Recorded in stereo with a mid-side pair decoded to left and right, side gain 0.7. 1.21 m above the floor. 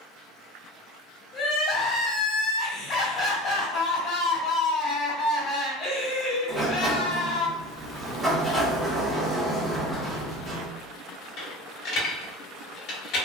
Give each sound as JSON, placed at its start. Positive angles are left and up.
{"t": 1.3, "sound": "crying", "azimuth_deg": 40, "distance_m": 1.8}
{"t": 6.5, "sound": "a sliding door", "azimuth_deg": -5, "distance_m": 1.2}
{"t": 11.4, "sound": "a dropped coin", "azimuth_deg": 55, "distance_m": 1.8}